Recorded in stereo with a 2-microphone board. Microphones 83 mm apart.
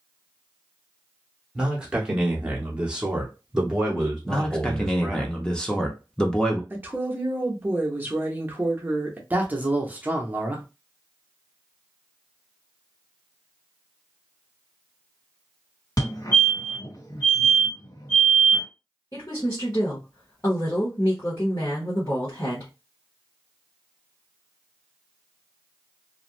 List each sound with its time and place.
1.6 s a man speaking: 10° right (ahead or behind), 1.3 m; by 5.3 s 5° right (ahead or behind), 1.6 m
4.3 s a man speaking: 10° left (ahead or behind), 0.7 m
6.7 s a woman speaking: 25° right (ahead or behind), 0.8 m
9.3 s a man speaking: 20° right (ahead or behind), 0.7 m
16.0 s a fire alarm: 45° left (ahead or behind), 2 m
19.1 s a woman speaking: 40° left (ahead or behind), 1.3 m